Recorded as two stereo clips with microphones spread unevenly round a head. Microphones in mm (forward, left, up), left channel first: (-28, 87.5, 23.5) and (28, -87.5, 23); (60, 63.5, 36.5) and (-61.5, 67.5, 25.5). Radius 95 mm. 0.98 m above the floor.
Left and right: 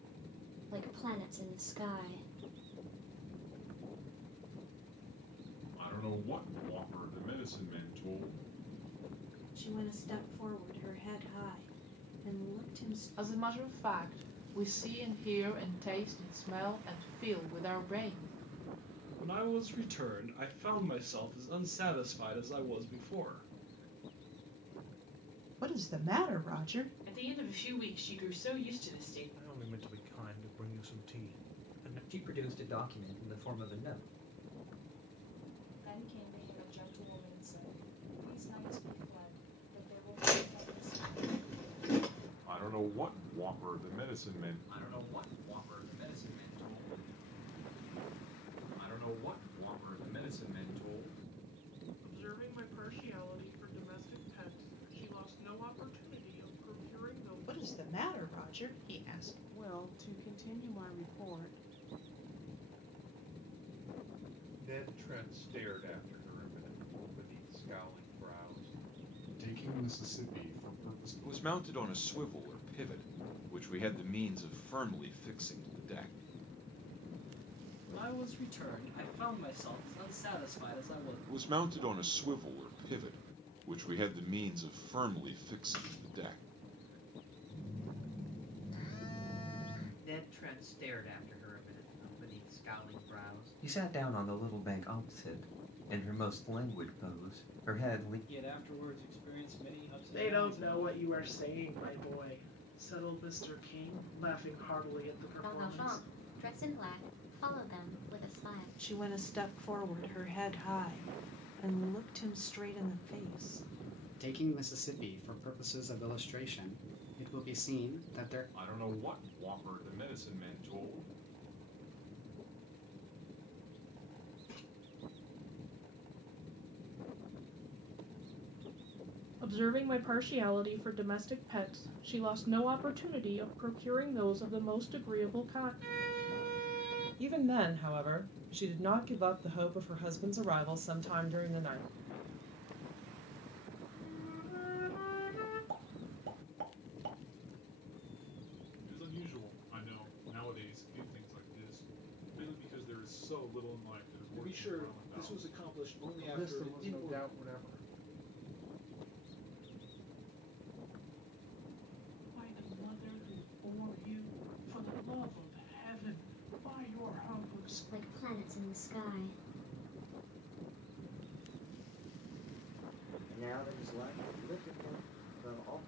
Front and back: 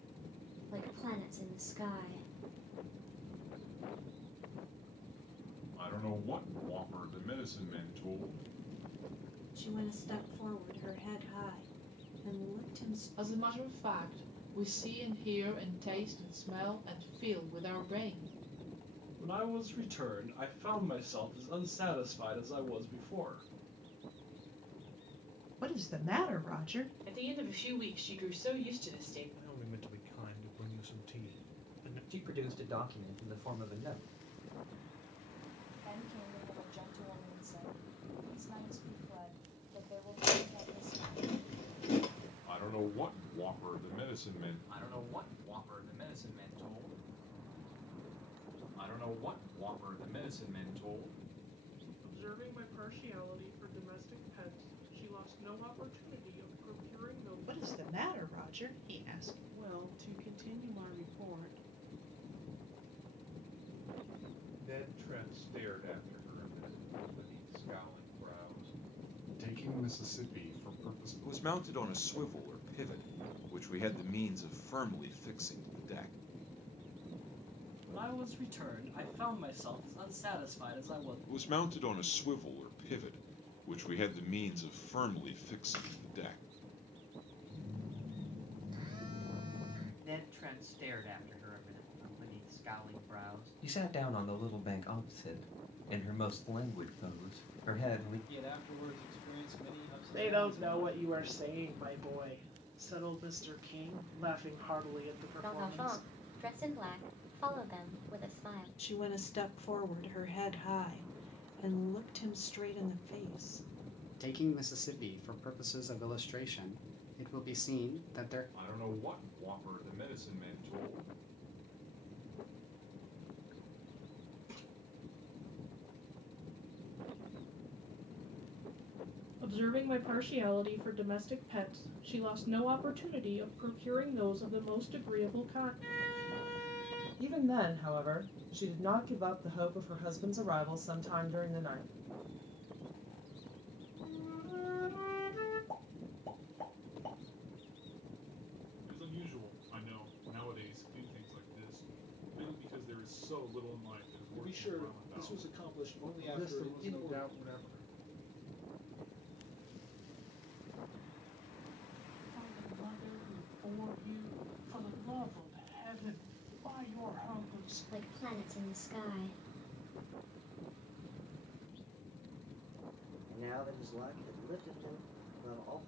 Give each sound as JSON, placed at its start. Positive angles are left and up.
{"t": 0.7, "sound": "a woman speaking", "azimuth_deg": -130, "distance_m": 1.0}
{"t": 5.8, "sound": "a man speaking", "azimuth_deg": 55, "distance_m": 1.9}
{"t": 9.6, "sound": "a woman speaking", "azimuth_deg": 60, "distance_m": 1.4}
{"t": 13.2, "sound": "a woman speaking", "azimuth_deg": -150, "distance_m": 1.1}
{"t": 19.2, "sound": "a man speaking", "azimuth_deg": -110, "distance_m": 1.0}
{"t": 25.6, "sound": "a woman speaking", "azimuth_deg": -120, "distance_m": 0.6}
{"t": 27.1, "sound": "a woman speaking", "azimuth_deg": 105, "distance_m": 1.7}
{"t": 29.4, "sound": "a man speaking", "azimuth_deg": 15, "distance_m": 0.8}
{"t": 32.1, "sound": "a man speaking", "azimuth_deg": 135, "distance_m": 1.1}
{"t": 35.8, "sound": "a woman speaking", "azimuth_deg": 110, "distance_m": 1.8}
{"t": 40.2, "sound": "chewing", "azimuth_deg": 30, "distance_m": 0.9}
{"t": 42.5, "sound": "a man speaking", "azimuth_deg": -5, "distance_m": 0.8}
{"t": 44.7, "sound": "a man speaking", "azimuth_deg": 110, "distance_m": 1.8}
{"t": 48.8, "sound": "a man speaking", "azimuth_deg": 90, "distance_m": 1.7}
{"t": 52.0, "sound": "a woman speaking", "azimuth_deg": 115, "distance_m": 1.9}
{"t": 57.5, "sound": "a woman speaking", "azimuth_deg": 165, "distance_m": 0.8}
{"t": 59.5, "sound": "a woman speaking", "azimuth_deg": 180, "distance_m": 0.6}
{"t": 64.6, "sound": "a man speaking", "azimuth_deg": -135, "distance_m": 1.3}
{"t": 69.4, "sound": "a man speaking", "azimuth_deg": 65, "distance_m": 1.6}
{"t": 71.2, "sound": "a man speaking", "azimuth_deg": 35, "distance_m": 0.5}
{"t": 77.9, "sound": "a man speaking", "azimuth_deg": 110, "distance_m": 2.0}
{"t": 81.3, "sound": "a man speaking", "azimuth_deg": -15, "distance_m": 0.5}
{"t": 85.7, "sound": "chewing", "azimuth_deg": 115, "distance_m": 2.0}
{"t": 87.5, "sound": "a phone buzzing", "azimuth_deg": 160, "distance_m": 0.8}
{"t": 90.0, "sound": "a man speaking", "azimuth_deg": 110, "distance_m": 1.9}
{"t": 93.6, "sound": "a man speaking", "azimuth_deg": 35, "distance_m": 1.2}
{"t": 98.3, "sound": "a man speaking", "azimuth_deg": 55, "distance_m": 1.5}
{"t": 100.1, "sound": "a woman speaking", "azimuth_deg": 125, "distance_m": 1.0}
{"t": 105.4, "sound": "a woman speaking", "azimuth_deg": 105, "distance_m": 1.7}
{"t": 108.8, "sound": "a woman speaking", "azimuth_deg": 25, "distance_m": 0.8}
{"t": 114.2, "sound": "a man speaking", "azimuth_deg": 55, "distance_m": 0.9}
{"t": 118.5, "sound": "a man speaking", "azimuth_deg": -125, "distance_m": 1.1}
{"t": 124.5, "sound": "a splash", "azimuth_deg": 115, "distance_m": 1.4}
{"t": 129.4, "sound": "a woman speaking", "azimuth_deg": -140, "distance_m": 0.6}
{"t": 135.8, "sound": "a violin", "azimuth_deg": -90, "distance_m": 1.0}
{"t": 137.2, "sound": "a woman speaking", "azimuth_deg": -125, "distance_m": 0.6}
{"t": 144.1, "sound": "a flute", "azimuth_deg": 60, "distance_m": 1.0}
{"t": 145.7, "sound": "a pop", "azimuth_deg": -75, "distance_m": 0.8}
{"t": 148.9, "sound": "a man speaking", "azimuth_deg": 150, "distance_m": 0.8}
{"t": 154.3, "sound": "a man speaking", "azimuth_deg": 35, "distance_m": 1.0}
{"t": 156.2, "sound": "a man speaking", "azimuth_deg": 10, "distance_m": 0.7}
{"t": 162.3, "sound": "a woman speaking", "azimuth_deg": 110, "distance_m": 1.8}
{"t": 167.9, "sound": "a woman speaking", "azimuth_deg": 85, "distance_m": 1.7}
{"t": 173.3, "sound": "a man speaking", "azimuth_deg": 180, "distance_m": 1.0}